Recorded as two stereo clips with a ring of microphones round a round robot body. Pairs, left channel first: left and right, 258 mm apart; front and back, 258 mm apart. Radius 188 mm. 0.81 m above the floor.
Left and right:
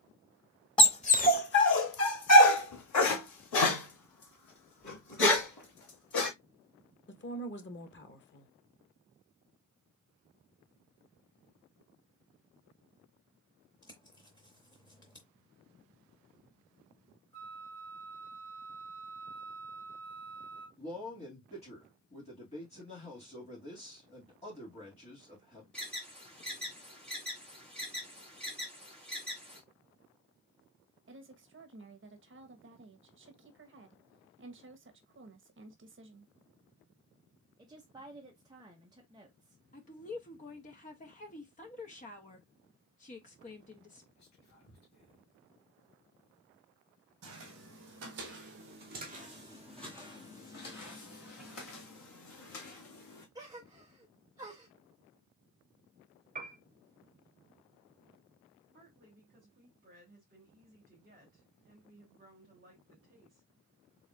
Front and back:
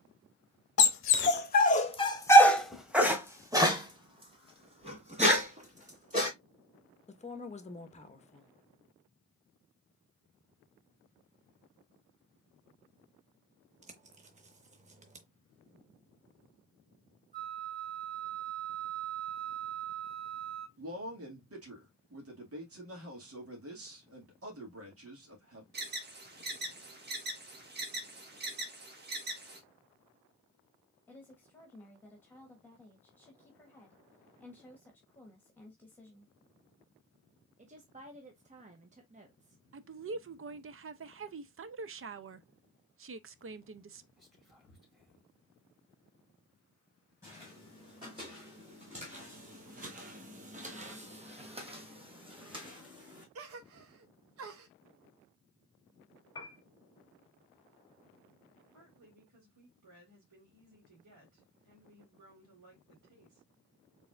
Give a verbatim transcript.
The former was the more powerful. Long and bitter were the debates in the House over this and other branches of health. It is extraordinary that a child of that age should keep her head and show such coolness and decision. It just bided its time and took notes. I believe we're going to have a heavy thunder shower, she exclaimed in despair.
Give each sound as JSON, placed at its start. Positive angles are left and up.
{"t": 0.8, "sound": "a dog barking", "azimuth_deg": 20, "distance_m": 0.9}
{"t": 7.1, "sound": "a woman speaking", "azimuth_deg": 60, "distance_m": 1.2}
{"t": 13.8, "sound": "a bird", "azimuth_deg": 155, "distance_m": 0.5}
{"t": 17.3, "sound": "a flute", "azimuth_deg": 120, "distance_m": 3.0}
{"t": 20.8, "sound": "a man speaking", "azimuth_deg": 160, "distance_m": 1.9}
{"t": 25.7, "sound": "an alarm", "azimuth_deg": 175, "distance_m": 1.3}
{"t": 31.1, "sound": "a woman speaking", "azimuth_deg": -80, "distance_m": 1.1}
{"t": 37.6, "sound": "a woman speaking", "azimuth_deg": -150, "distance_m": 0.7}
{"t": 39.7, "sound": "a woman speaking", "azimuth_deg": 150, "distance_m": 0.6}
{"t": 44.2, "sound": "whispering", "azimuth_deg": 95, "distance_m": 2.5}
{"t": 47.2, "sound": "footsteps", "azimuth_deg": -100, "distance_m": 1.8}
{"t": 53.4, "sound": "a gasp", "azimuth_deg": -165, "distance_m": 0.7}
{"t": 56.4, "sound": "a piano", "azimuth_deg": -65, "distance_m": 0.6}
{"t": 58.7, "sound": "a woman speaking", "azimuth_deg": -155, "distance_m": 2.0}